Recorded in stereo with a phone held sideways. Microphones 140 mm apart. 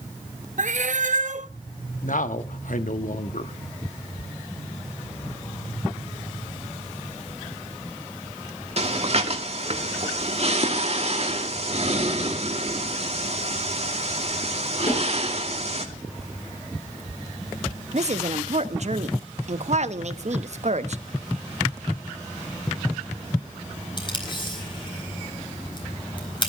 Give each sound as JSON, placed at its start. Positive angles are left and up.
{"t": 0.6, "sound": "a cat meowing", "side_deg": -65, "distance_m": 0.6}
{"t": 2.0, "sound": "a man speaking", "side_deg": 70, "distance_m": 1.3}
{"t": 8.8, "sound": "breathing", "side_deg": -50, "distance_m": 2.5}
{"t": 14.9, "sound": "a snare drum", "side_deg": 55, "distance_m": 9.0}
{"t": 17.9, "sound": "a woman speaking", "side_deg": -55, "distance_m": 1.0}
{"t": 24.0, "sound": "tape being pulled", "side_deg": 35, "distance_m": 4.0}